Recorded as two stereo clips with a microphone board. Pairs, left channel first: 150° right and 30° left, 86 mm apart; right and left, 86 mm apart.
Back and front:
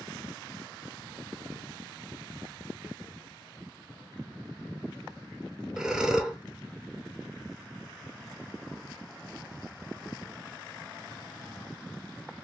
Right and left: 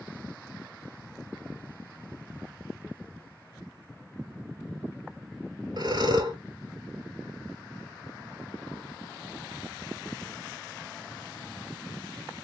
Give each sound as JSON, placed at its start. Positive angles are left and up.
{"t": 5.8, "sound": "breathing", "azimuth_deg": 110, "distance_m": 0.7}